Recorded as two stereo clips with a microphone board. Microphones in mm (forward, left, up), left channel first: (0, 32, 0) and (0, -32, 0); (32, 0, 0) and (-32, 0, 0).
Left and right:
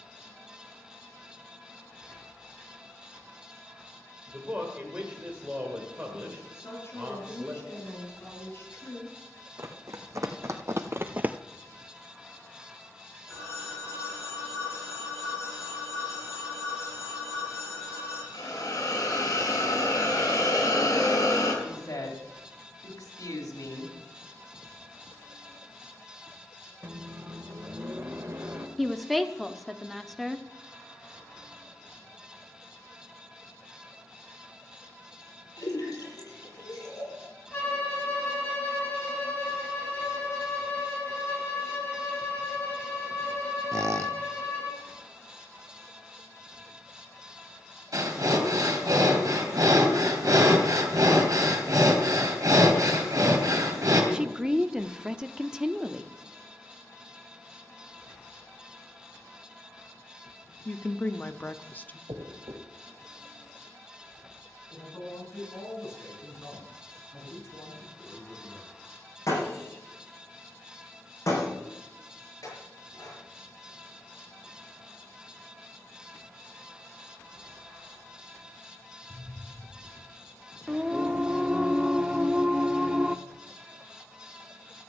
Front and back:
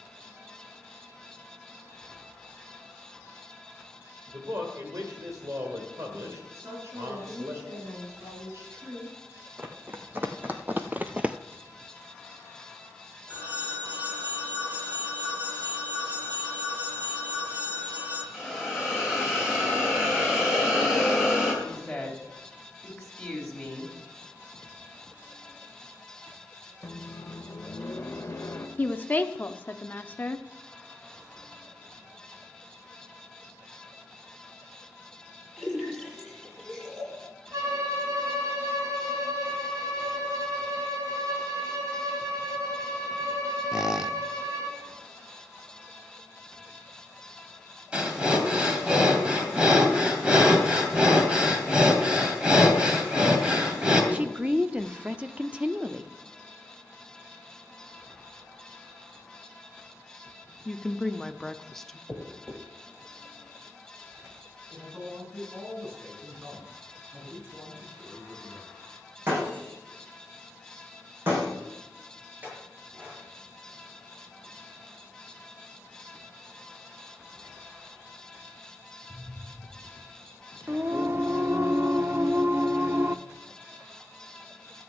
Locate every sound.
4.3 s a man speaking: 155° right, 2 m
6.5 s a woman speaking: 135° left, 6.5 m
9.6 s running footsteps: 120° right, 1.9 m; by 11.4 s 130° right, 0.5 m
13.3 s a phone ringing: 125° left, 7 m
18.3 s a hiss: 100° left, 5 m
21.6 s a woman speaking: 85° left, 3 m
26.8 s a microwave: 45° right, 1.2 m
28.8 s a woman speaking: straight ahead, 0.7 m
35.6 s a splash: 100° left, 9 m
37.5 s a violin: 145° left, 4.5 m
43.7 s a squeak: 100° right, 0.5 m
47.9 s breathing: 105° right, 3 m
54.1 s a woman speaking: 150° right, 0.7 m
60.6 s a woman speaking: 80° left, 0.7 m
62.1 s a dropped coin: 100° right, 1.3 m
64.7 s a man speaking: 125° left, 5.5 m
69.3 s breaking glass: 125° left, 9.5 m
72.4 s a clink: 115° left, 7.5 m
79.1 s an explosion: 160° left, 5 m
80.7 s singing: 160° right, 0.7 m